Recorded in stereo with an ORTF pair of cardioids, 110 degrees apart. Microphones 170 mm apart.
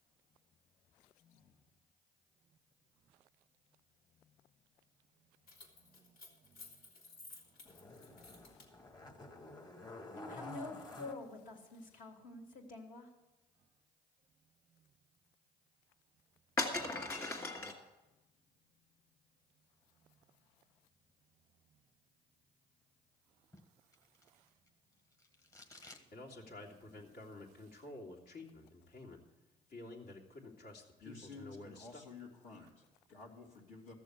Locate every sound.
5.5 s keys jangling: 70° left, 3 m
7.7 s a zipper: 30° left, 2 m
10.1 s a woman speaking: 60° left, 3 m
16.6 s breaking glass: 20° left, 2.5 m
23.5 s tape being pulled: 20° left, 1.5 m
26.1 s a man speaking: 65° left, 3 m
31.0 s a man speaking: 60° left, 2.5 m